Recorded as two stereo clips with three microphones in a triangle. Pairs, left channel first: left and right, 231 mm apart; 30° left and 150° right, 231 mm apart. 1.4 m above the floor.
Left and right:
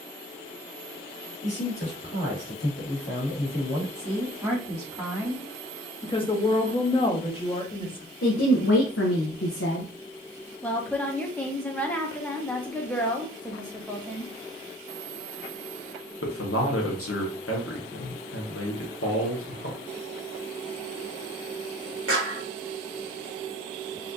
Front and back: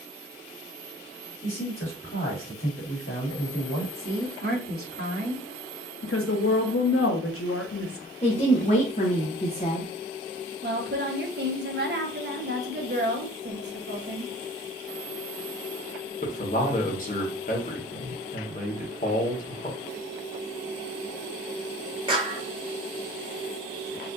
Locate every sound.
1.4 s a man speaking: 60° left, 1.8 m
4.0 s a woman speaking: 160° right, 2 m
6.0 s a woman speaking: 25° left, 0.7 m
8.2 s a woman speaking: 85° left, 0.6 m
10.6 s a woman speaking: 175° left, 0.9 m
16.2 s a man speaking: 80° left, 1.1 m
22.1 s a clap: 80° right, 1.0 m